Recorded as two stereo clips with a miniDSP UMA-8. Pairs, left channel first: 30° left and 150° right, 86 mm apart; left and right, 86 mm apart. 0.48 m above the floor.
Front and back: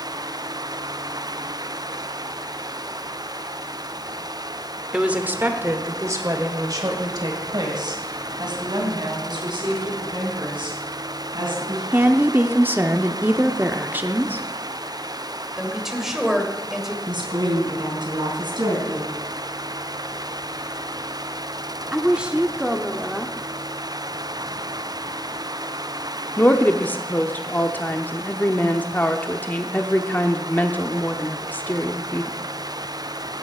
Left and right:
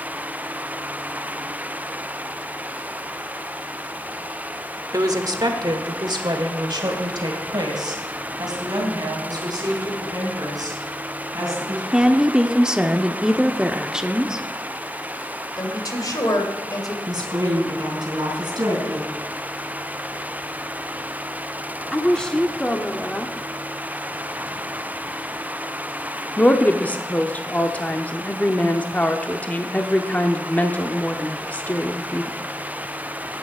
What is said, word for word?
It was expected that this wedding would shortly take place, as the young man was received at the Eucharist. As the Can he be concerned in either of their actions? Don't be too sure. Miss Green began to laugh hysterically. I wish you'd go, Marilla. Nor could it be supposed at all times in every man's power to attain every kind of mental more than exterior beauty.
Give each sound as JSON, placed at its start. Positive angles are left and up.
{"t": 4.9, "sound": "a woman speaking", "azimuth_deg": -75, "distance_m": 1.1}
{"t": 11.9, "sound": "a woman speaking", "azimuth_deg": -160, "distance_m": 0.7}
{"t": 15.6, "sound": "a woman speaking", "azimuth_deg": 125, "distance_m": 2.0}
{"t": 17.1, "sound": "a woman speaking", "azimuth_deg": -130, "distance_m": 4.5}
{"t": 21.9, "sound": "a woman speaking", "azimuth_deg": 155, "distance_m": 1.1}
{"t": 26.4, "sound": "a woman speaking", "azimuth_deg": 55, "distance_m": 0.7}